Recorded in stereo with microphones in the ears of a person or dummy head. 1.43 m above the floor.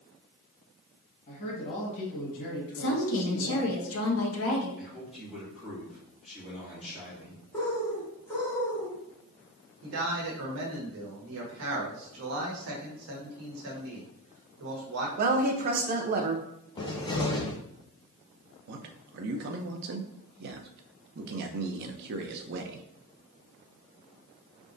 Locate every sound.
1.3 s a man speaking: 40° left (ahead or behind), 1.4 m
2.8 s a woman speaking: 75° left (ahead or behind), 1.2 m
4.8 s a man speaking: centre (ahead or behind), 2 m
7.5 s a bird: 15° left (ahead or behind), 1.9 m
9.8 s a man speaking: 75° right (ahead or behind), 1.2 m
15.2 s a woman speaking: 45° right (ahead or behind), 0.6 m
16.8 s a cupboard door: 25° left (ahead or behind), 0.6 m
18.7 s a man speaking: 60° right (ahead or behind), 0.6 m